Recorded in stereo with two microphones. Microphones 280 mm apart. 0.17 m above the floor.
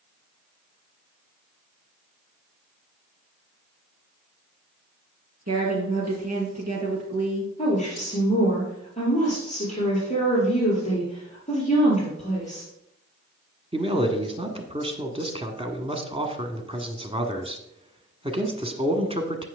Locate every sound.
5.5 s a woman speaking: 70° right (ahead or behind), 3.5 m
7.6 s a woman speaking: 25° left (ahead or behind), 4 m
13.7 s a man speaking: 20° right (ahead or behind), 1.2 m